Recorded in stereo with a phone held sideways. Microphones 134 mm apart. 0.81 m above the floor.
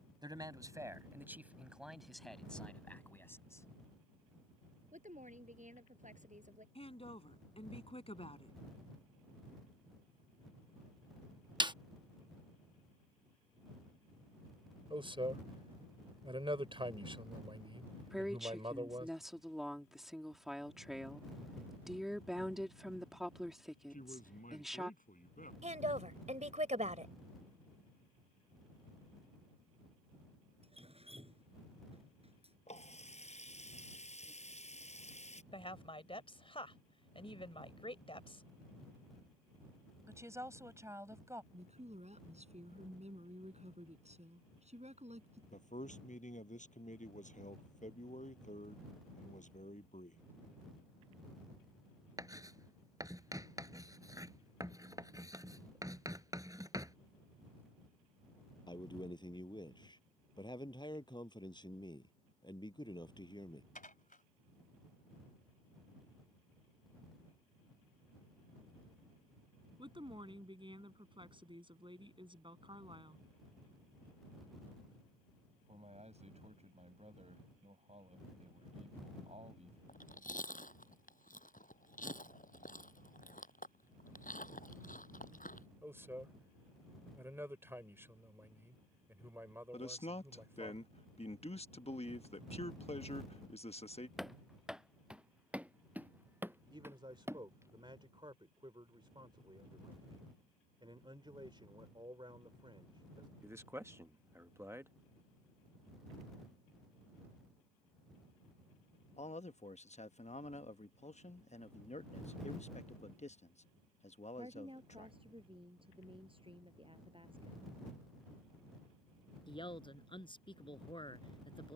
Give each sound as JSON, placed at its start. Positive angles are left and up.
{"t": 0.2, "sound": "a man speaking", "side_deg": -30}
{"t": 4.9, "sound": "a woman speaking", "side_deg": -65}
{"t": 6.8, "sound": "a woman speaking", "side_deg": 45}
{"t": 11.6, "sound": "a snare drum", "side_deg": -35}
{"t": 14.9, "sound": "a man speaking", "side_deg": -40}
{"t": 18.1, "sound": "a woman speaking", "side_deg": -5}
{"t": 23.9, "sound": "a man speaking", "side_deg": 85}
{"t": 25.6, "sound": "a woman speaking", "side_deg": -60}
{"t": 30.6, "sound": "dripping", "side_deg": -45}
{"t": 32.7, "sound": "a running tap", "side_deg": 55}
{"t": 35.5, "sound": "a woman speaking", "side_deg": 40}
{"t": 40.1, "sound": "a woman speaking", "side_deg": -20}
{"t": 41.5, "sound": "a woman speaking", "side_deg": -55}
{"t": 45.5, "sound": "a man speaking", "side_deg": 65}
{"t": 52.2, "sound": "writing", "side_deg": -25}
{"t": 58.7, "sound": "a man speaking", "side_deg": 35}
{"t": 63.8, "sound": "dishes clattering", "side_deg": 80}
{"t": 69.8, "sound": "a woman speaking", "side_deg": -35}
{"t": 75.6, "sound": "a man speaking", "side_deg": -55}
{"t": 79.9, "sound": "chewing", "side_deg": 80}
{"t": 85.8, "sound": "a man speaking", "side_deg": -15}
{"t": 89.7, "sound": "a man speaking", "side_deg": 50}
{"t": 94.2, "sound": "running footsteps", "side_deg": 0}
{"t": 96.7, "sound": "a man speaking", "side_deg": -35}
{"t": 103.4, "sound": "a man speaking", "side_deg": -20}
{"t": 109.2, "sound": "a man speaking", "side_deg": 55}
{"t": 114.4, "sound": "a woman speaking", "side_deg": -40}
{"t": 119.5, "sound": "a man speaking", "side_deg": 35}